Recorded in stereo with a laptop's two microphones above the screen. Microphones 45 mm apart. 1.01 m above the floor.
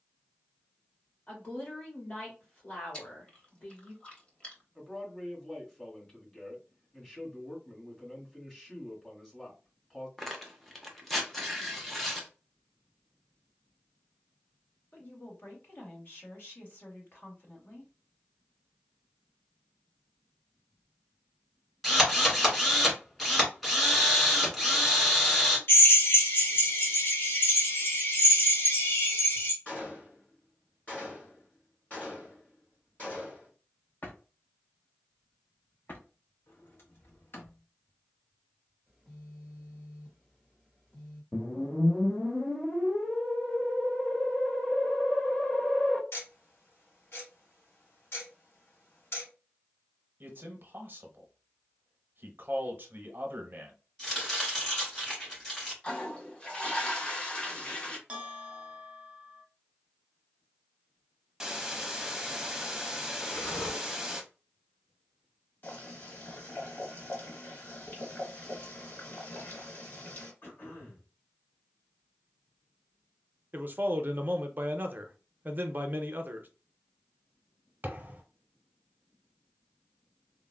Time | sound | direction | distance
1.3 | a woman speaking | 30° left (ahead or behind) | 2 m
2.9 | chewing | 30° left (ahead or behind) | 0.7 m
4.8 | a man speaking | 15° left (ahead or behind) | 2.0 m
10.2 | tearing paper | 5° left (ahead or behind) | 0.8 m
14.9 | a woman speaking | 50° left (ahead or behind) | 1.7 m
21.8 | a drill | 5° left (ahead or behind) | 1.9 m
25.7 | a drill | 50° left (ahead or behind) | 0.9 m
29.6 | a gunshot | 35° left (ahead or behind) | 2 m
34.0 | a drawer | 45° left (ahead or behind) | 0.8 m
36.5 | a sliding door | 55° left (ahead or behind) | 0.9 m
38.9 | a phone buzzing | 25° left (ahead or behind) | 1.8 m
41.3 | a whoosh | 30° left (ahead or behind) | 0.8 m
46.1 | ticking | 60° left (ahead or behind) | 1.3 m
50.2 | a man speaking | 45° right (ahead or behind) | 0.7 m
54.0 | chopping | 20° left (ahead or behind) | 2 m
55.8 | a toilet flushing | 20° left (ahead or behind) | 0.8 m
58.1 | a bell | 25° right (ahead or behind) | 0.7 m
61.4 | a hiss | 5° right (ahead or behind) | 1.0 m
63.2 | breathing | 60° left (ahead or behind) | 1.3 m
65.6 | boiling | 45° left (ahead or behind) | 1.1 m
70.4 | throat clearing | 50° left (ahead or behind) | 1.6 m
73.5 | a man speaking | 45° right (ahead or behind) | 0.5 m
77.8 | a thud | 40° right (ahead or behind) | 0.9 m